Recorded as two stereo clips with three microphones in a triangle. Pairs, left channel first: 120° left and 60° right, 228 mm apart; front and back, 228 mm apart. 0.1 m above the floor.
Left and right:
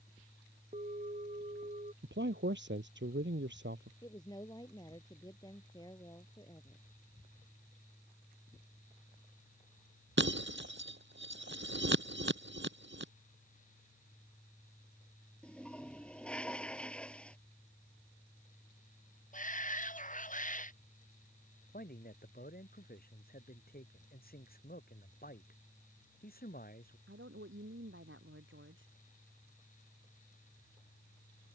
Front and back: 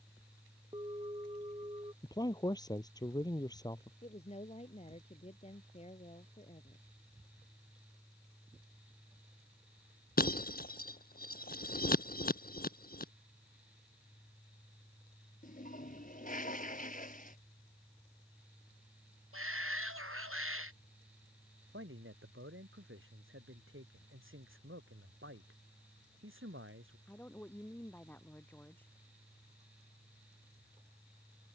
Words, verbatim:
Apply horse sense to ridding yourself of... It was no light matter to bid them farewell forever. Finding that the boat and provisions had been taken and seeing smoke in the bike, he surmised... I don't know what you mean by that, Lord George.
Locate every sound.
0.7 s a bell: 115° right
2.0 s a man speaking: 70° right
4.0 s a woman speaking: 55° left
10.2 s breaking glass: 40° right
15.4 s a toilet flushing: 35° left
19.3 s a shout: 170° left
21.7 s a man speaking: 165° left
27.1 s a woman speaking: 80° right